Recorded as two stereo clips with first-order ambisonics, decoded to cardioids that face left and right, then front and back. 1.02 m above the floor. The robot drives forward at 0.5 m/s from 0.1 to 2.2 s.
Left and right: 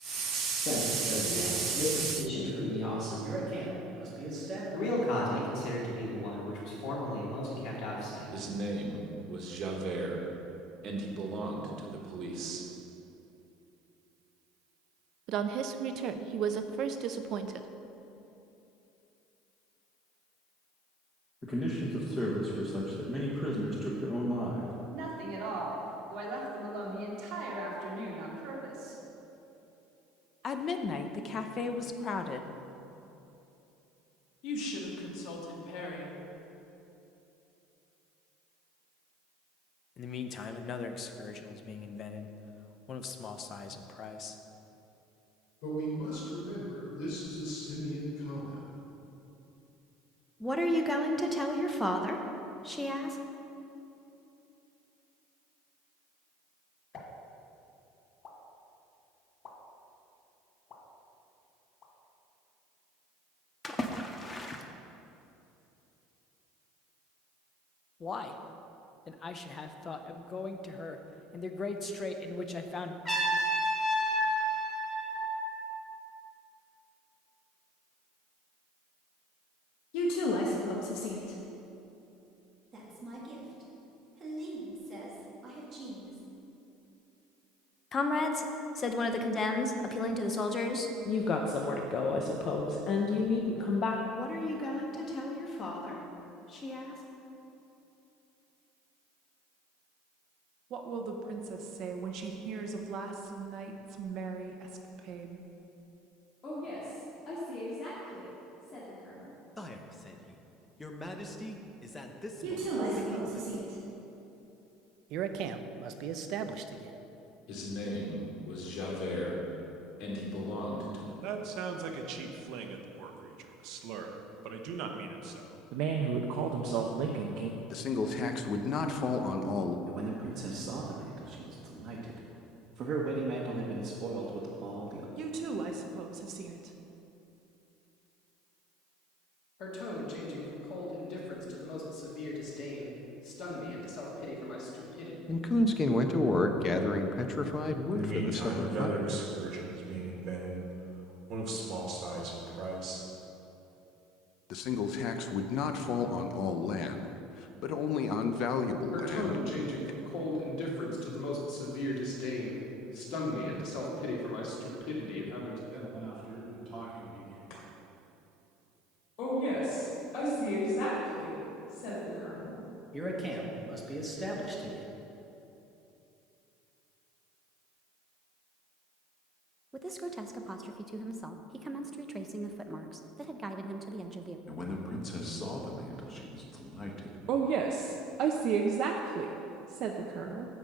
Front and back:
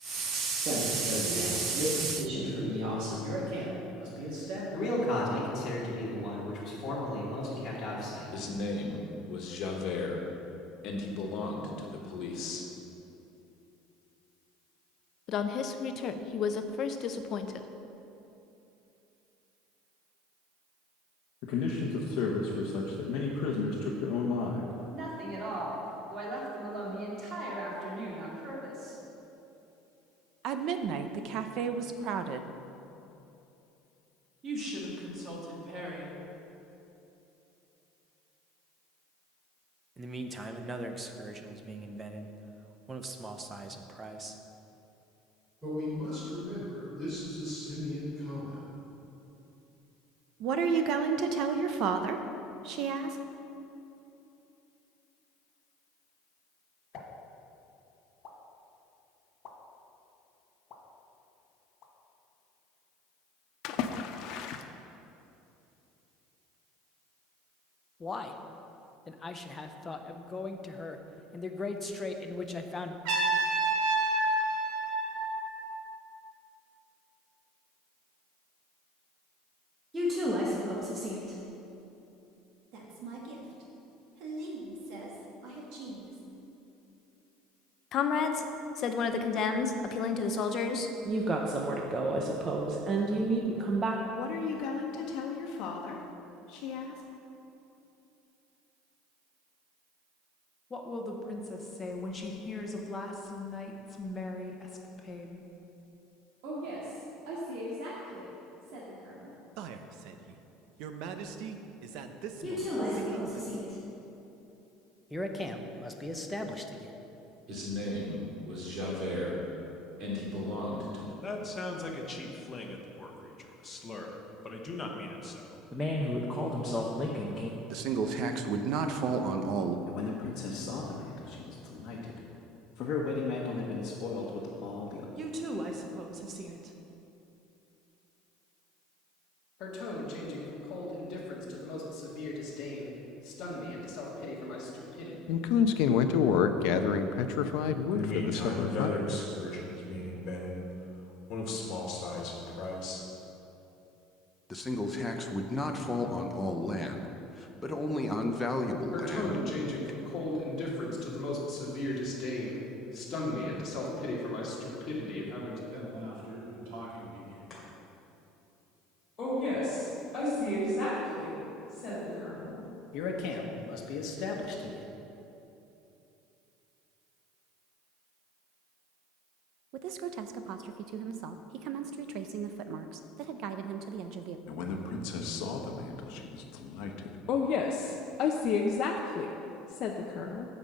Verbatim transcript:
The real Kate, considered to be the one which was formerly most kept out of sight. His name was Javert, and he belonged to the police. But on his return, he was at first disappointed. The conditions of service were such that many prisoners took their own lives. Nothing at all, though I left them alone the entire afternoon on purpose. At midnight, the cafe was crowded. You should have consulted Perry. In the meantime, another excursion was being invented, one of small size and price. But we must remember, this is a simian common. What are you going to tell your father? She asked. Why? Then I should have thought of going to her in the great strait in which I found... You too, I suppose, have seen it. That's my gift. Helene says I have genius. Comrades, said one of the condemned, appealing to the soldiers. You've got somewhere to go, I suppose, and you needn't come back. What are you going to tell your father? She asked. What will the princess say when she hears of last night's merry escapade? Oh yes, I see exactly, said the colonel. Sire, said he, your majesty is at this moment. You too, I suppose, to see it. Here a camp must be established again. His name was Javert, and he belonged to... That sounds like a cheap fling at the poor creature, a slur, but I do not mean it so. The man who had called himself Lincoln came. The single tax would not fall on all. And when the princess saw the mantle, she was delighted, for her wedding mantle had been spoiled with all the others. You too, I suppose, have seen it. Her tone, changing from cold indifference to the most severe disdain, stung me into self-pity for my stupidity. And Coonskin went to work gathering petrified wood for the supper fire. Excursion was being invented, one of small size and price. The single tax would not fall on all land, but only on valuable land. Her tone, changing from cold indifference to the most severe disdain, stung me into self-pity for my stupidity and having to then laughter and talking began. Oh yes, I see exactly, said the colonel. Here a camp must be established again. With this grotesque apostrophe to himself, he commenced retracing the footmarks that had guided him to the edge of the... And when the princess saw the mantle, she was delighted. Oh yes, I see exactly, said the colonel.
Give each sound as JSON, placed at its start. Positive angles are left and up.
{"t": 0.7, "sound": "a man speaking", "azimuth_deg": 130, "distance_m": 1.4}
{"t": 3.2, "sound": "a man speaking", "azimuth_deg": -170, "distance_m": 1.9}
{"t": 4.7, "sound": "a man speaking", "azimuth_deg": 65, "distance_m": 2.5}
{"t": 8.3, "sound": "a man speaking", "azimuth_deg": -35, "distance_m": 1.4}
{"t": 15.3, "sound": "a woman speaking", "azimuth_deg": -50, "distance_m": 0.6}
{"t": 21.4, "sound": "a man speaking", "azimuth_deg": 10, "distance_m": 1.0}
{"t": 24.9, "sound": "a woman speaking", "azimuth_deg": -125, "distance_m": 2.0}
{"t": 30.4, "sound": "a woman speaking", "azimuth_deg": 150, "distance_m": 0.6}
{"t": 34.4, "sound": "a woman speaking", "azimuth_deg": 120, "distance_m": 1.8}
{"t": 40.0, "sound": "a man speaking", "azimuth_deg": 115, "distance_m": 0.6}
{"t": 45.6, "sound": "a man speaking", "azimuth_deg": 100, "distance_m": 3.5}
{"t": 50.4, "sound": "a woman speaking", "azimuth_deg": 175, "distance_m": 0.7}
{"t": 56.9, "sound": "a pop", "azimuth_deg": 45, "distance_m": 1.4}
{"t": 63.6, "sound": "a splash", "azimuth_deg": 15, "distance_m": 0.6}
{"t": 68.0, "sound": "a man speaking", "azimuth_deg": 55, "distance_m": 0.5}
{"t": 73.0, "sound": "a trumpet", "azimuth_deg": 175, "distance_m": 1.9}
{"t": 79.9, "sound": "a woman speaking", "azimuth_deg": 100, "distance_m": 1.0}
{"t": 82.7, "sound": "a woman speaking", "azimuth_deg": -160, "distance_m": 2.0}
{"t": 87.9, "sound": "a woman speaking", "azimuth_deg": 35, "distance_m": 0.7}
{"t": 91.0, "sound": "a woman speaking", "azimuth_deg": 125, "distance_m": 0.6}
{"t": 94.1, "sound": "a woman speaking", "azimuth_deg": 25, "distance_m": 1.5}
{"t": 100.7, "sound": "a woman speaking", "azimuth_deg": -70, "distance_m": 0.9}
{"t": 106.4, "sound": "a woman speaking", "azimuth_deg": 150, "distance_m": 1.7}
{"t": 109.6, "sound": "a man speaking", "azimuth_deg": 170, "distance_m": 0.7}
{"t": 112.4, "sound": "a woman speaking", "azimuth_deg": -85, "distance_m": 2.5}
{"t": 115.1, "sound": "a man speaking", "azimuth_deg": -85, "distance_m": 0.6}
{"t": 117.5, "sound": "a man speaking", "azimuth_deg": 125, "distance_m": 3.0}
{"t": 121.2, "sound": "a man speaking", "azimuth_deg": -70, "distance_m": 1.0}
{"t": 125.7, "sound": "a man speaking", "azimuth_deg": -85, "distance_m": 0.7}
{"t": 127.7, "sound": "a man speaking", "azimuth_deg": 150, "distance_m": 0.7}
{"t": 129.9, "sound": "a man speaking", "azimuth_deg": -40, "distance_m": 1.1}
{"t": 135.2, "sound": "a woman speaking", "azimuth_deg": -125, "distance_m": 0.7}
{"t": 139.6, "sound": "a man speaking", "azimuth_deg": 50, "distance_m": 1.8}
{"t": 145.3, "sound": "a man speaking", "azimuth_deg": 15, "distance_m": 0.6}
{"t": 147.9, "sound": "a man speaking", "azimuth_deg": -40, "distance_m": 1.3}
{"t": 154.5, "sound": "a man speaking", "azimuth_deg": 80, "distance_m": 0.6}
{"t": 158.9, "sound": "a man speaking", "azimuth_deg": 65, "distance_m": 2.0}
{"t": 165.7, "sound": "a man speaking", "azimuth_deg": -170, "distance_m": 3.0}
{"t": 167.5, "sound": "chopping", "azimuth_deg": 75, "distance_m": 2.5}
{"t": 169.2, "sound": "a woman speaking", "azimuth_deg": 65, "distance_m": 4.0}
{"t": 172.9, "sound": "a man speaking", "azimuth_deg": 0, "distance_m": 1.2}
{"t": 179.7, "sound": "a woman speaking", "azimuth_deg": -170, "distance_m": 0.6}
{"t": 184.5, "sound": "a man speaking", "azimuth_deg": 15, "distance_m": 1.2}
{"t": 187.3, "sound": "a woman speaking", "azimuth_deg": -45, "distance_m": 0.6}